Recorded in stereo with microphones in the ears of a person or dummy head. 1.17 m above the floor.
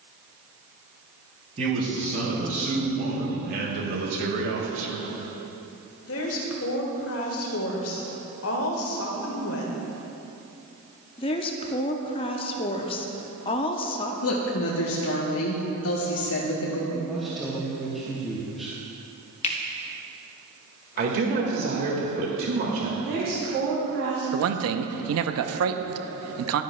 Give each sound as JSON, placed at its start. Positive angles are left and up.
{"t": 1.6, "sound": "a man speaking", "side_deg": -30, "distance_m": 2.5}
{"t": 6.0, "sound": "a woman speaking", "side_deg": 70, "distance_m": 1.4}
{"t": 11.2, "sound": "a woman speaking", "side_deg": 25, "distance_m": 0.6}
{"t": 14.2, "sound": "a woman speaking", "side_deg": 75, "distance_m": 0.9}
{"t": 16.9, "sound": "a man speaking", "side_deg": 0, "distance_m": 1.1}
{"t": 19.4, "sound": "a finger snap", "side_deg": 40, "distance_m": 0.8}
{"t": 21.0, "sound": "a man speaking", "side_deg": -45, "distance_m": 1.6}
{"t": 23.0, "sound": "a woman speaking", "side_deg": -70, "distance_m": 2.5}
{"t": 24.3, "sound": "a man speaking", "side_deg": -75, "distance_m": 0.6}